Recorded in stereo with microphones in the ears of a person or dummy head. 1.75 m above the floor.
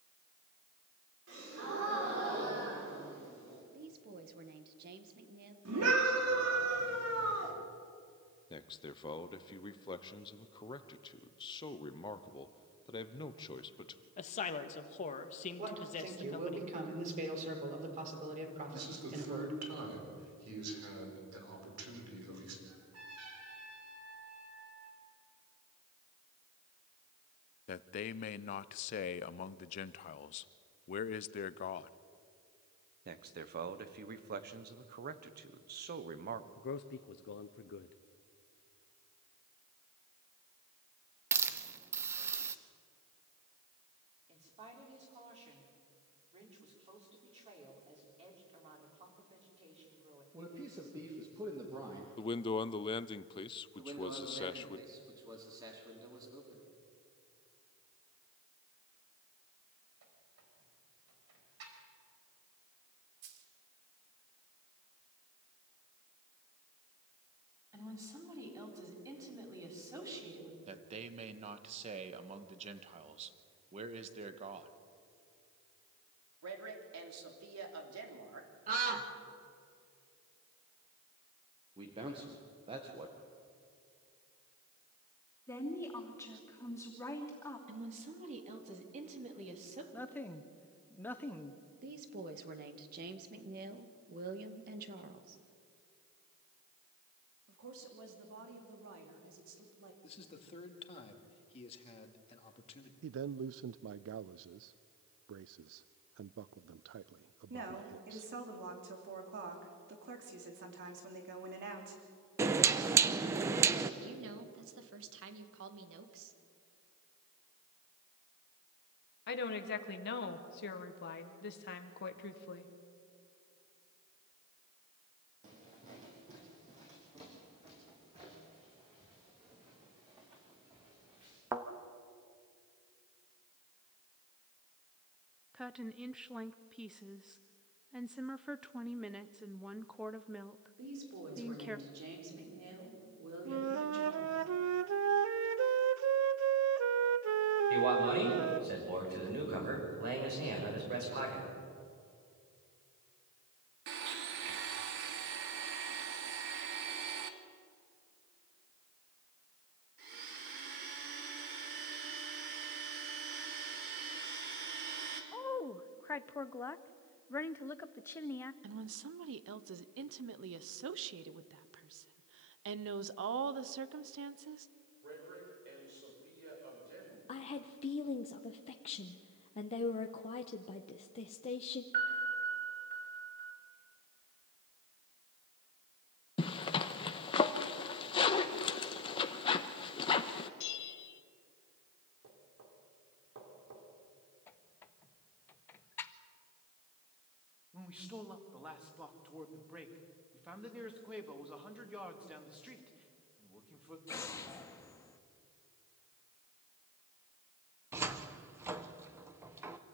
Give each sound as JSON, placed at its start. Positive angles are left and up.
{"t": 1.3, "sound": "a gasp", "side_deg": -60, "distance_m": 7.0}
{"t": 3.7, "sound": "a woman speaking", "side_deg": -55, "distance_m": 2.0}
{"t": 5.7, "sound": "a scream", "side_deg": -85, "distance_m": 5.0}
{"t": 8.5, "sound": "a man speaking", "side_deg": 25, "distance_m": 1.0}
{"t": 14.2, "sound": "a man speaking", "side_deg": 40, "distance_m": 1.7}
{"t": 15.6, "sound": "a man speaking", "side_deg": -40, "distance_m": 5.0}
{"t": 18.7, "sound": "a man speaking", "side_deg": -80, "distance_m": 6.0}
{"t": 22.6, "sound": "a trumpet", "side_deg": -80, "distance_m": 8.5}
{"t": 27.7, "sound": "a man speaking", "side_deg": 40, "distance_m": 0.6}
{"t": 33.0, "sound": "a man speaking", "side_deg": -45, "distance_m": 1.3}
{"t": 36.6, "sound": "a man speaking", "side_deg": 55, "distance_m": 0.7}
{"t": 41.3, "sound": "a hiss", "side_deg": -15, "distance_m": 1.2}
{"t": 44.3, "sound": "a woman speaking", "side_deg": -25, "distance_m": 5.0}
{"t": 50.3, "sound": "a man speaking", "side_deg": -20, "distance_m": 2.5}
{"t": 52.2, "sound": "a man speaking", "side_deg": 25, "distance_m": 0.7}
{"t": 53.8, "sound": "a man speaking", "side_deg": -20, "distance_m": 4.5}
{"t": 60.0, "sound": "a squeak", "side_deg": -75, "distance_m": 4.0}
{"t": 63.2, "sound": "a dropped coin", "side_deg": -50, "distance_m": 2.0}
{"t": 67.7, "sound": "a woman speaking", "side_deg": -20, "distance_m": 5.0}
{"t": 70.7, "sound": "a man speaking", "side_deg": -35, "distance_m": 1.6}
{"t": 76.4, "sound": "a man speaking", "side_deg": -80, "distance_m": 3.5}
{"t": 78.7, "sound": "a scream", "side_deg": -45, "distance_m": 2.0}
{"t": 81.8, "sound": "a man speaking", "side_deg": -30, "distance_m": 1.9}
{"t": 85.5, "sound": "a woman speaking", "side_deg": 20, "distance_m": 3.0}
{"t": 87.7, "sound": "a woman speaking", "side_deg": -40, "distance_m": 3.5}
{"t": 89.9, "sound": "a man speaking", "side_deg": 15, "distance_m": 1.0}
{"t": 91.8, "sound": "a woman speaking", "side_deg": -50, "distance_m": 2.0}
{"t": 97.5, "sound": "a woman speaking", "side_deg": -65, "distance_m": 3.5}
{"t": 100.0, "sound": "a man speaking", "side_deg": 35, "distance_m": 2.5}
{"t": 103.0, "sound": "a man speaking", "side_deg": -70, "distance_m": 0.5}
{"t": 107.5, "sound": "a woman speaking", "side_deg": -50, "distance_m": 3.5}
{"t": 112.4, "sound": "knocking", "side_deg": -10, "distance_m": 0.7}
{"t": 114.0, "sound": "a woman speaking", "side_deg": -75, "distance_m": 2.5}
{"t": 119.3, "sound": "a woman speaking", "side_deg": 60, "distance_m": 1.5}
{"t": 125.4, "sound": "footsteps", "side_deg": -35, "distance_m": 4.5}
{"t": 131.5, "sound": "a thud", "side_deg": -5, "distance_m": 1.1}
{"t": 135.5, "sound": "a woman speaking", "side_deg": 0, "distance_m": 0.6}
{"t": 140.8, "sound": "a woman speaking", "side_deg": -85, "distance_m": 5.5}
{"t": 143.4, "sound": "a flute", "side_deg": -70, "distance_m": 0.5}
{"t": 147.7, "sound": "a man speaking", "side_deg": -45, "distance_m": 6.5}
{"t": 153.9, "sound": "a blender", "side_deg": -55, "distance_m": 1.7}
{"t": 160.0, "sound": "a blender", "side_deg": -45, "distance_m": 2.5}
{"t": 165.3, "sound": "a woman speaking", "side_deg": 20, "distance_m": 0.8}
{"t": 168.6, "sound": "a woman speaking", "side_deg": -70, "distance_m": 1.0}
{"t": 175.0, "sound": "a man speaking", "side_deg": -50, "distance_m": 8.5}
{"t": 177.3, "sound": "a woman speaking", "side_deg": 40, "distance_m": 1.1}
{"t": 181.9, "sound": "a piano", "side_deg": -45, "distance_m": 4.5}
{"t": 186.4, "sound": "a zipper", "side_deg": 30, "distance_m": 1.2}
{"t": 190.6, "sound": "a bell", "side_deg": 65, "distance_m": 0.7}
{"t": 192.2, "sound": "knocking", "side_deg": -75, "distance_m": 3.5}
{"t": 194.5, "sound": "a squeak", "side_deg": 15, "distance_m": 0.8}
{"t": 197.7, "sound": "a man speaking", "side_deg": 0, "distance_m": 2.5}
{"t": 204.1, "sound": "an explosion", "side_deg": 20, "distance_m": 1.4}
{"t": 207.9, "sound": "a cupboard door", "side_deg": -15, "distance_m": 1.3}